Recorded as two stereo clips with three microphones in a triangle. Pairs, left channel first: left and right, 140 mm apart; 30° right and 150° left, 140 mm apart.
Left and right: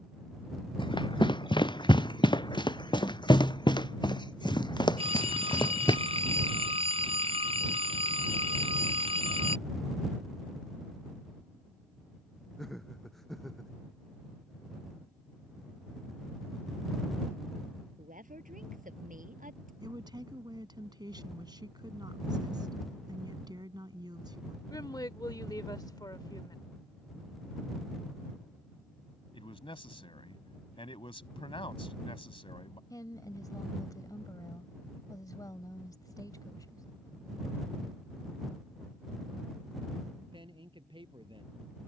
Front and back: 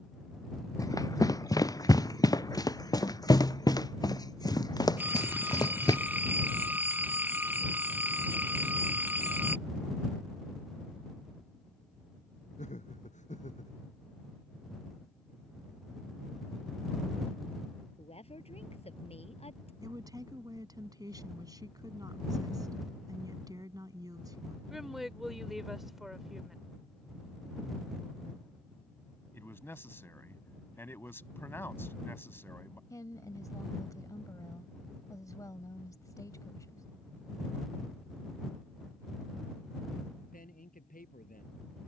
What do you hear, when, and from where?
0.8 s running footsteps: 35° left; by 6.0 s 30° left
5.0 s a phone ringing: 135° right
12.6 s laughter: straight ahead
18.0 s a woman speaking: 75° right
19.8 s a woman speaking: 150° right
24.7 s a woman speaking: 65° left
29.3 s a man speaking: 40° left
32.9 s a woman speaking: 30° left
40.3 s a man speaking: 35° right